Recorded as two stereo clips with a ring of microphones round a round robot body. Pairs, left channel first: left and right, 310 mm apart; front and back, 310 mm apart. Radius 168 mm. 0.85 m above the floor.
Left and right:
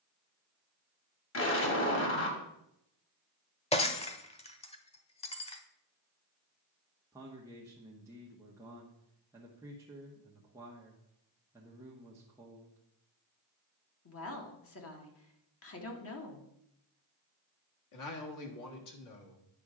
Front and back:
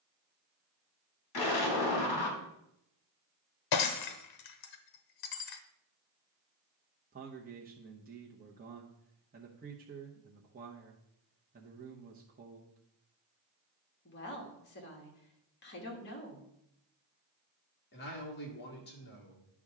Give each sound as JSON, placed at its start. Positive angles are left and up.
{"t": 1.3, "sound": "an explosion", "azimuth_deg": 40, "distance_m": 2.0}
{"t": 3.7, "sound": "breaking glass", "azimuth_deg": 20, "distance_m": 1.0}
{"t": 7.1, "sound": "a man speaking", "azimuth_deg": -160, "distance_m": 1.0}
{"t": 14.1, "sound": "a woman speaking", "azimuth_deg": 55, "distance_m": 1.5}
{"t": 17.9, "sound": "a man speaking", "azimuth_deg": 65, "distance_m": 1.7}